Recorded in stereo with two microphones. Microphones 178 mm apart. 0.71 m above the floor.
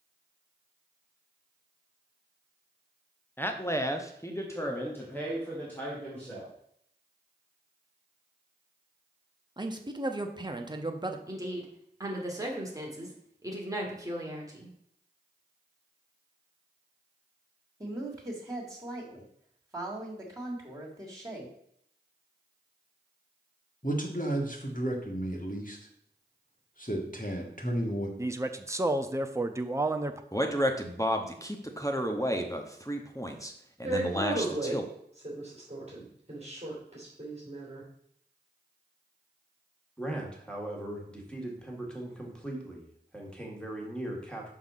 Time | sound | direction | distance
3.4 | a man speaking | 10° left (ahead or behind) | 0.7 m
9.6 | a man speaking | 25° right (ahead or behind) | 0.7 m
11.3 | a woman speaking | 20° right (ahead or behind) | 1.6 m
17.8 | a woman speaking | 20° right (ahead or behind) | 1.5 m
23.8 | a man speaking | 50° left (ahead or behind) | 1.3 m
28.2 | a man speaking | 15° right (ahead or behind) | 0.5 m
30.3 | a man speaking | 20° left (ahead or behind) | 0.8 m
33.8 | a woman speaking | 40° right (ahead or behind) | 2.5 m
40.0 | a man speaking | 5° left (ahead or behind) | 1.4 m